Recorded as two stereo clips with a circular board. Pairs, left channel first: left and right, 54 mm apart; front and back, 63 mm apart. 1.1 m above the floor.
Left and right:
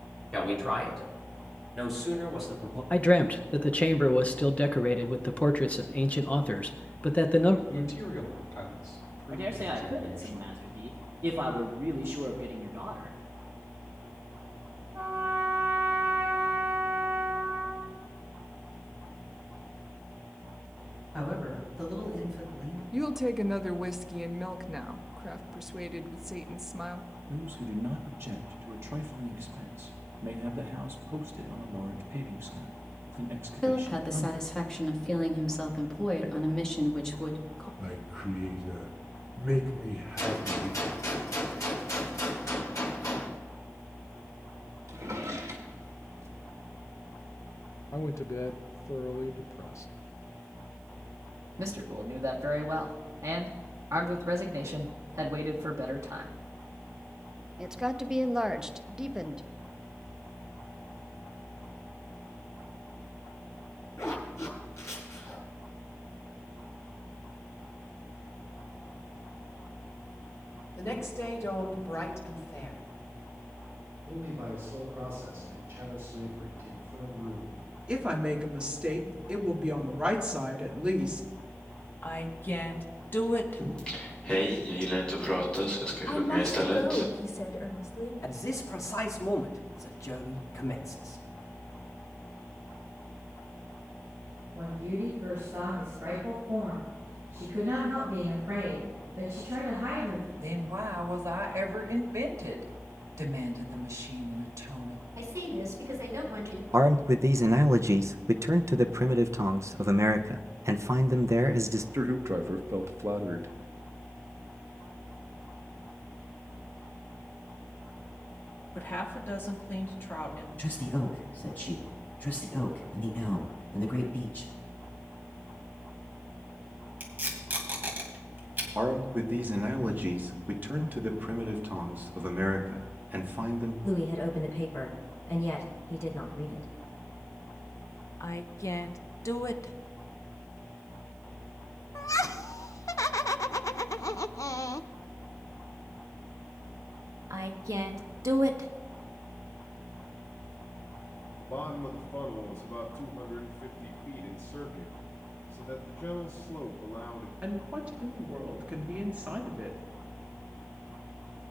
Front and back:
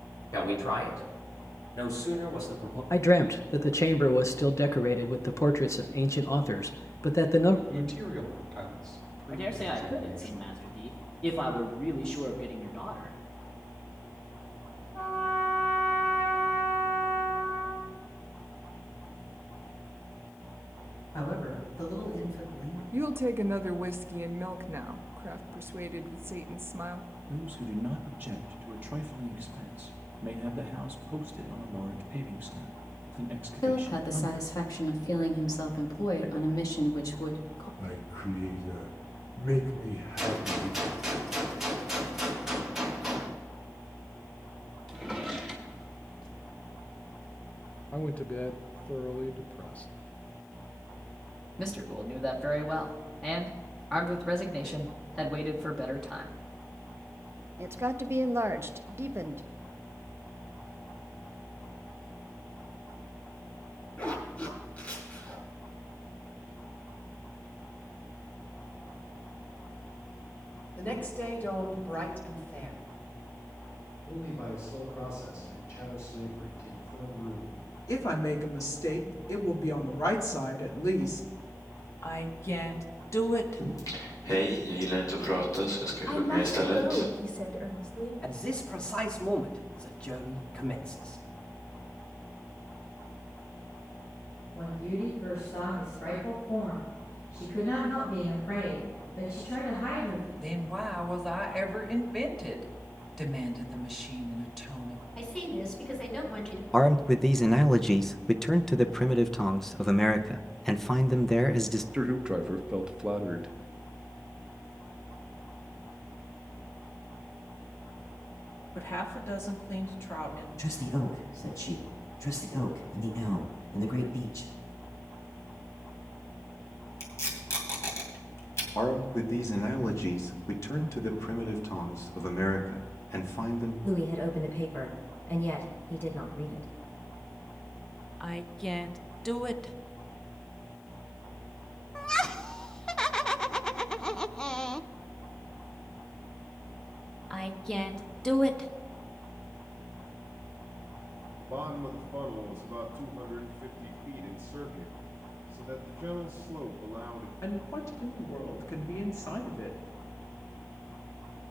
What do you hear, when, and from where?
0.3 s a man speaking: 10° left, 3.5 m; by 2.8 s 5° right, 6 m
2.9 s a man speaking: 25° left, 0.6 m
7.7 s a man speaking: 80° left, 3.5 m
9.3 s a man speaking: 70° right, 1.2 m
14.9 s a trumpet: 50° right, 1.6 m
21.1 s a man speaking: 10° right, 4 m
22.9 s a woman speaking: 170° right, 0.7 m
27.3 s a man speaking: 120° right, 0.9 m
33.6 s a woman speaking: 10° left, 1.7 m
37.8 s a man speaking: 10° right, 5 m
40.2 s a gunshot: 95° left, 2.5 m
44.9 s a drawer: 85° right, 2.0 m
47.9 s a man speaking: 65° left, 0.7 m
51.6 s a man speaking: 80° right, 1.4 m
57.6 s a woman speaking: 165° right, 0.7 m
64.0 s a zipper: 65° left, 5.5 m
70.8 s a woman speaking: 60° left, 4.5 m
74.0 s a man speaking: 40° right, 5.5 m
77.9 s a woman speaking: 20° right, 1.8 m
82.0 s a woman speaking: 40° left, 1.5 m
83.6 s singing: 15° left, 4.5 m
86.1 s a woman speaking: 75° left, 4 m
88.2 s a man speaking: 75° left, 2.5 m
94.5 s a woman speaking: 40° right, 6 m
100.4 s a woman speaking: 85° right, 2 m
105.2 s a woman speaking: 75° right, 4 m
106.7 s a man speaking: 85° right, 0.6 m
111.9 s a man speaking: 105° right, 0.9 m
118.8 s a woman speaking: 45° left, 2 m
120.6 s a man speaking: 30° left, 6.5 m
127.0 s tape being pulled: 40° right, 2.5 m
128.8 s a man speaking: 35° right, 1.5 m
133.8 s a woman speaking: 55° left, 3.5 m
138.2 s a woman speaking: 85° left, 0.8 m
141.9 s laughter: 80° left, 0.6 m
147.3 s a woman speaking: 80° right, 1.2 m
151.4 s a man speaking: 125° left, 2.0 m
157.4 s a woman speaking: 30° right, 1.4 m